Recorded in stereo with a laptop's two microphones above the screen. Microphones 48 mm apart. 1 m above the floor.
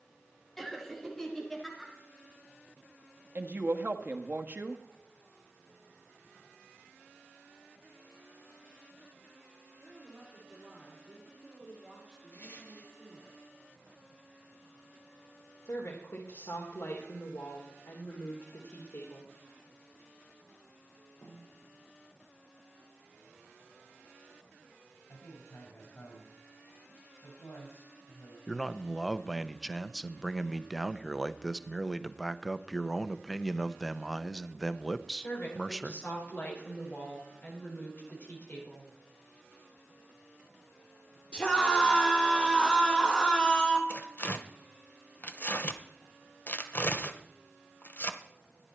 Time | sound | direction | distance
0.6 | laughter | 10° left (ahead or behind) | 3.5 m
3.4 | a woman speaking | 45° right (ahead or behind) | 1.4 m
9.8 | a woman speaking | 35° right (ahead or behind) | 4 m
12.3 | a rattle | 55° left (ahead or behind) | 8.5 m
15.7 | a woman speaking | 85° left | 2.5 m
21.2 | a snare drum | 60° left (ahead or behind) | 3.5 m
25.1 | a man speaking | 75° left (ahead or behind) | 5 m
28.5 | a man speaking | 5° left (ahead or behind) | 0.8 m
35.2 | a woman speaking | 40° left (ahead or behind) | 5.5 m
41.3 | a scream | 25° left (ahead or behind) | 2.5 m
43.9 | tearing paper | 40° left (ahead or behind) | 1.0 m